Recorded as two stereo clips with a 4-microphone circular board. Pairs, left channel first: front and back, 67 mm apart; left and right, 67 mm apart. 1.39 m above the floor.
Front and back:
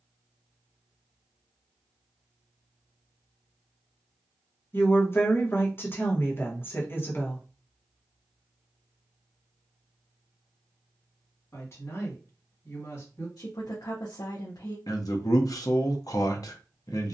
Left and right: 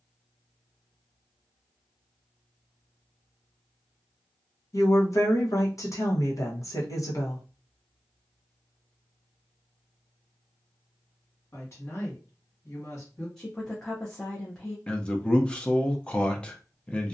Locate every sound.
4.7 s a woman speaking: 55° left, 1.0 m
11.5 s a woman speaking: 45° left, 1.7 m
13.4 s a woman speaking: 10° left, 0.6 m
14.9 s a man speaking: 20° left, 0.6 m